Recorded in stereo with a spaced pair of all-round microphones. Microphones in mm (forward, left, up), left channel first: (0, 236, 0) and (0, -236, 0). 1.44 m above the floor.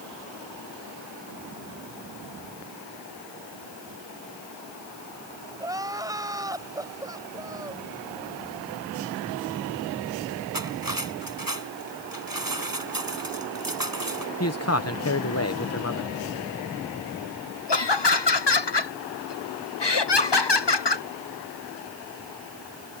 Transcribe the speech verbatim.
He is caught and carried away with their mother.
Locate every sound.
5.6 s crying: 5° right (ahead or behind)
10.5 s cutlery clinking: 45° right (ahead or behind)
14.4 s a man speaking: 30° left (ahead or behind)
17.7 s laughter: 60° left (ahead or behind)